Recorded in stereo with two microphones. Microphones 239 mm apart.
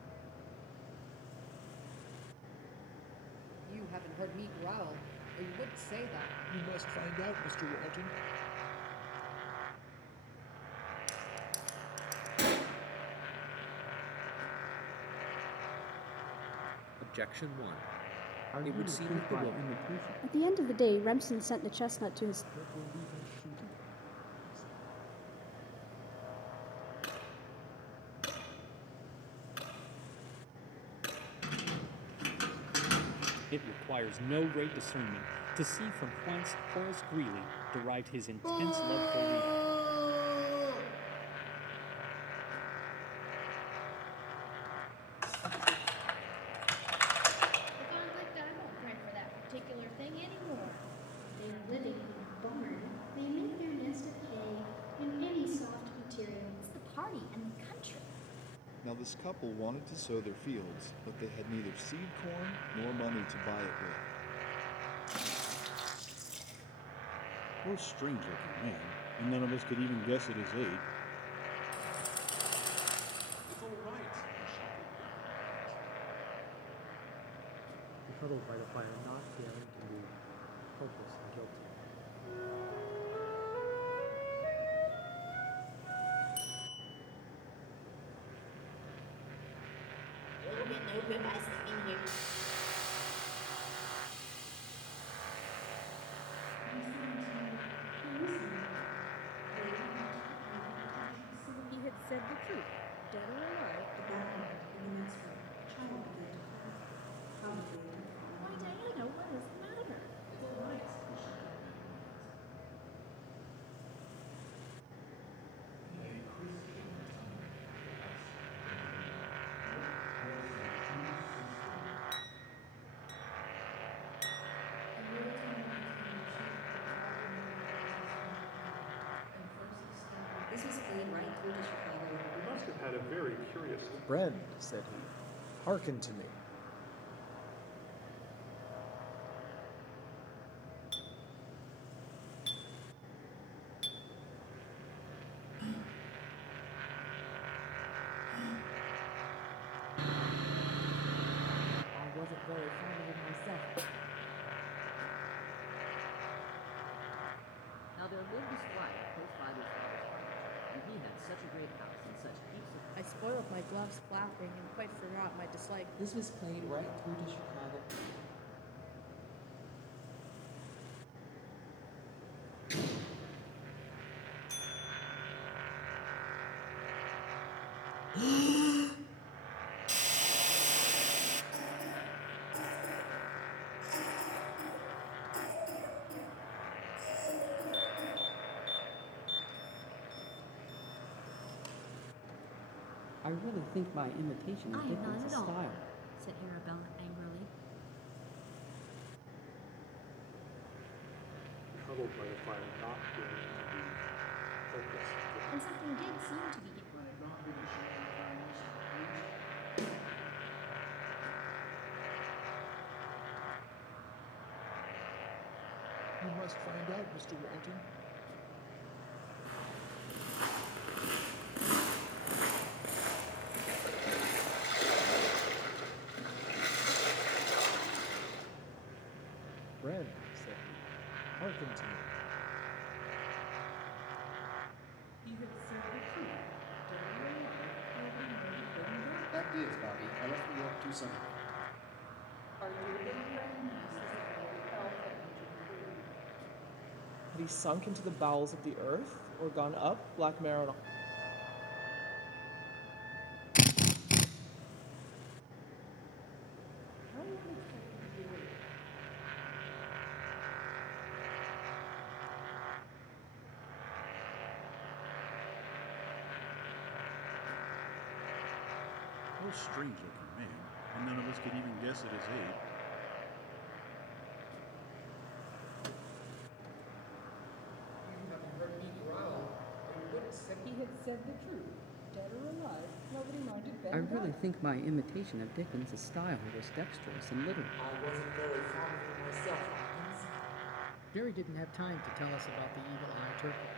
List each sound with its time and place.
3.7 s a woman speaking: 35° right (ahead or behind), 1.5 m
6.5 s a man speaking: 35° left (ahead or behind), 0.6 m
11.1 s cutlery clinking: 30° right (ahead or behind), 1.5 m
12.4 s a gunshot: 45° right (ahead or behind), 1.4 m
17.0 s a man speaking: 50° right (ahead or behind), 0.6 m
18.5 s a man speaking: 10° right (ahead or behind), 1.4 m
20.2 s a woman speaking: 15° left (ahead or behind), 0.6 m
22.5 s a man speaking: 5° left (ahead or behind), 1.5 m
27.0 s a clunk: 60° left (ahead or behind), 8.5 m
31.4 s a rattle: 70° left (ahead or behind), 1.6 m
33.5 s a man speaking: 30° right (ahead or behind), 0.6 m
38.4 s a scream: 15° left (ahead or behind), 3 m
45.2 s typing on a keyboard: 10° left (ahead or behind), 1.3 m
47.8 s a woman speaking: 35° right (ahead or behind), 2.5 m
51.2 s a woman speaking: 50° left (ahead or behind), 5 m
56.6 s a woman speaking: 5° left (ahead or behind), 3 m
58.8 s a man speaking: 30° left (ahead or behind), 0.6 m
65.1 s a crack: 5° right (ahead or behind), 3 m
67.6 s a man speaking: 25° left (ahead or behind), 0.6 m
71.7 s a bird: 20° left (ahead or behind), 3 m
73.5 s a man speaking: 5° right (ahead or behind), 3 m
78.1 s a man speaking: 80° right, 0.7 m
82.2 s a flute: 20° left (ahead or behind), 5 m
86.4 s a bell: 35° right (ahead or behind), 7.5 m
90.4 s a man speaking: 30° left (ahead or behind), 6 m
92.1 s a hiss: 5° left (ahead or behind), 3.5 m
96.7 s a woman speaking: 70° right (ahead or behind), 4 m
101.7 s a woman speaking: 50° left (ahead or behind), 0.5 m
104.0 s a woman speaking: 80° right, 4 m
108.4 s a woman speaking: 60° right (ahead or behind), 2 m
110.3 s a man speaking: 65° left (ahead or behind), 3.5 m
115.8 s a man speaking: 30° left (ahead or behind), 6.5 m
122.1 s a clink: 25° left (ahead or behind), 1.8 m
125.0 s a woman speaking: 75° right (ahead or behind), 8.5 m
130.5 s a woman speaking: 70° right (ahead or behind), 4 m
132.3 s a man speaking: 10° right (ahead or behind), 4 m
134.1 s a man speaking: 15° left (ahead or behind), 0.9 m
140.9 s a clink: 50° left (ahead or behind), 1.3 m
145.6 s a gasp: 85° left, 6.5 m
150.0 s sawing: 85° right, 0.6 m
151.9 s a woman speaking: 25° right (ahead or behind), 1.3 m
153.8 s a snare drum: 5° right (ahead or behind), 0.6 m
158.0 s a man speaking: 70° left (ahead or behind), 0.8 m
163.0 s a woman speaking: 40° right (ahead or behind), 1.1 m
166.0 s a woman speaking: 20° right (ahead or behind), 2.0 m
167.9 s a gunshot: 60° right (ahead or behind), 4 m
172.7 s an explosion: 50° left (ahead or behind), 5 m
174.5 s a bell: 15° left (ahead or behind), 4.5 m
178.1 s breathing: 85° left, 0.9 m
179.9 s a hiss: 30° right (ahead or behind), 0.7 m
181.5 s a cough: 65° right (ahead or behind), 5.5 m
187.7 s an alarm: 20° left (ahead or behind), 3.5 m
193.2 s a man speaking: 25° right (ahead or behind), 1.4 m
194.7 s a woman speaking: 65° right (ahead or behind), 1.3 m
201.7 s a man speaking: 15° right (ahead or behind), 3.5 m
205.5 s a woman speaking: 5° right (ahead or behind), 2.5 m
206.9 s a man speaking: 80° left, 3.5 m
209.8 s a snare drum: 65° right (ahead or behind), 3.5 m
216.2 s a man speaking: 15° right (ahead or behind), 1.2 m
219.4 s footsteps: 80° right, 7 m; by 224.7 s 35° right (ahead or behind), 6 m
223.7 s a splash: 50° left (ahead or behind), 4.5 m
229.8 s a man speaking: 15° left (ahead or behind), 0.7 m
235.2 s a woman speaking: 80° left, 3.5 m
239.3 s a man speaking: centre (ahead or behind), 3.5 m
242.6 s a woman speaking: 10° left (ahead or behind), 8 m
247.3 s a woman speaking: 25° right (ahead or behind), 0.9 m
250.8 s a trumpet: 55° left (ahead or behind), 4.5 m
253.6 s a drill: 35° left (ahead or behind), 0.6 m
257.1 s a man speaking: 10° left (ahead or behind), 4 m
269.4 s a man speaking: 80° right, 0.9 m
275.8 s a microwave: 70° right (ahead or behind), 0.5 m
278.0 s a woman speaking: 60° left (ahead or behind), 6 m
280.6 s a woman speaking: 25° right (ahead or behind), 3 m
283.9 s a man speaking: 45° right (ahead or behind), 0.8 m
287.8 s a woman speaking: 25° left (ahead or behind), 5 m
291.1 s a man speaking: 55° left (ahead or behind), 0.8 m